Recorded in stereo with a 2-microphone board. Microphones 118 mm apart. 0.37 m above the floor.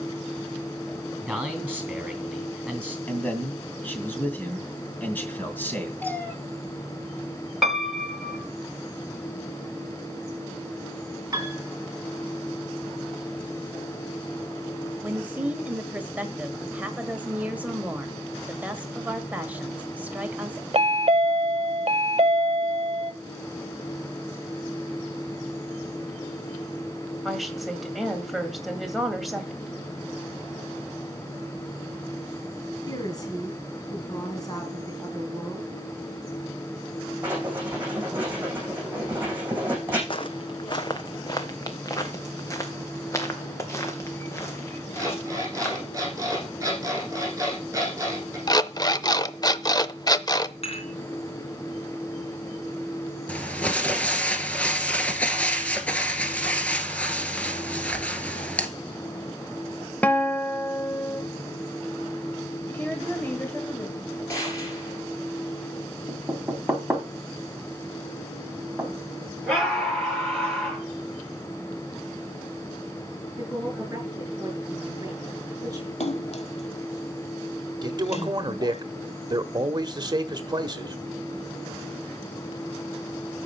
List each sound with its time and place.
1.2 s a man speaking: centre (ahead or behind), 2.5 m
3.1 s a man speaking: 15° left (ahead or behind), 2.5 m
6.0 s a cat meowing: 15° left (ahead or behind), 2 m
7.6 s a piano: centre (ahead or behind), 2.5 m
11.3 s a piano: 30° right (ahead or behind), 3.5 m
15.0 s a woman speaking: 15° right (ahead or behind), 1.5 m
20.7 s a chime: 55° right (ahead or behind), 0.7 m
27.2 s a woman speaking: centre (ahead or behind), 2 m
32.9 s a woman speaking: 35° left (ahead or behind), 3 m
37.2 s writing: 15° right (ahead or behind), 8 m
40.1 s footsteps: 45° left (ahead or behind), 0.9 m; by 45.8 s 20° left (ahead or behind), 3.5 m
44.9 s an alarm clock: 25° right (ahead or behind), 7.5 m
48.5 s an alarm clock: 35° left (ahead or behind), 0.5 m
50.6 s dishes clattering: 55° left (ahead or behind), 3 m
53.3 s crumpling: 10° left (ahead or behind), 1.3 m
60.0 s a guitar: 10° left (ahead or behind), 0.7 m
62.7 s a woman speaking: 15° left (ahead or behind), 2 m
64.3 s a gunshot: 30° left (ahead or behind), 4 m
66.1 s knocking: 15° right (ahead or behind), 2.5 m
69.5 s a scream: centre (ahead or behind), 8 m
73.4 s a woman speaking: 30° right (ahead or behind), 5 m
76.0 s a splash: 70° left (ahead or behind), 1.1 m
77.8 s a man speaking: 35° right (ahead or behind), 1.1 m